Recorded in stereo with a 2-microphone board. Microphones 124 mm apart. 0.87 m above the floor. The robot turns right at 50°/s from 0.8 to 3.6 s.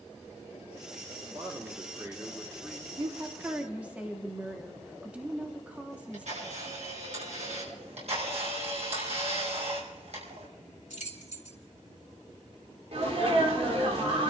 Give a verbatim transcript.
The bottom of the crater was free. You have heard you say of the murder. Do you know the cause, Mister?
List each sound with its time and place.
1.1 s a man speaking: 75° right, 2.5 m; by 2.9 s 15° left, 2.5 m
3.0 s a woman speaking: 45° right, 1.3 m; by 6.5 s 10° right, 1.3 m
5.9 s a camera shutter: 75° right (ahead or behind), 8.5 m
7.7 s a camera shutter: 60° right (ahead or behind), 6 m
10.9 s keys jangling: 80° left, 2.5 m
12.9 s a sneeze: 60° right (ahead or behind), 3 m